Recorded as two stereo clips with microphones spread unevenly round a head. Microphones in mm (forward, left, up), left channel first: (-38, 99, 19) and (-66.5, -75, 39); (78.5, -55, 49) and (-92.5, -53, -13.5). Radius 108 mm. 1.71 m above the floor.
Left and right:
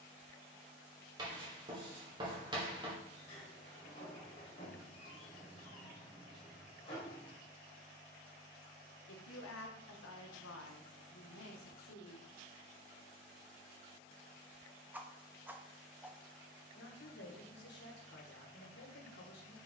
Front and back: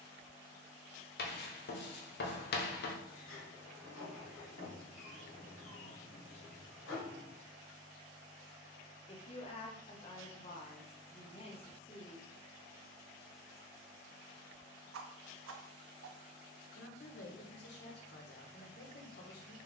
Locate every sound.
1.2 s writing: 30° right, 1.5 m
3.1 s a sliding door: 15° left, 2 m
9.1 s a woman speaking: 50° left, 1.2 m
14.9 s a whoosh: 175° right, 0.9 m
16.8 s a woman speaking: 35° left, 1.7 m